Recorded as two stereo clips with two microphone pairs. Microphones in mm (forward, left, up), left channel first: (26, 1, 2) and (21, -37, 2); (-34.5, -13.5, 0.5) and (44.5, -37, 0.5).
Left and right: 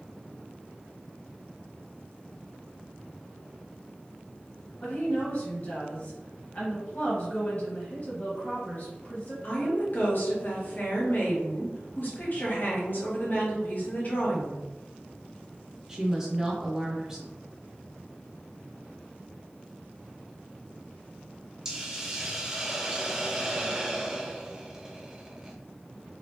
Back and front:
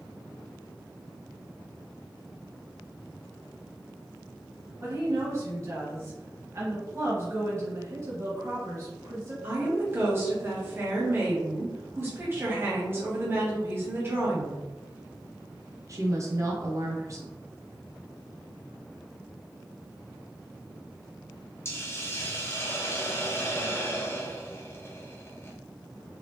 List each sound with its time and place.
4.8 s a woman speaking: 35° left, 1.7 m
9.4 s a woman speaking: 45° left, 1.2 m
15.9 s a woman speaking: 30° right, 0.5 m
21.6 s a hiss: 160° right, 0.6 m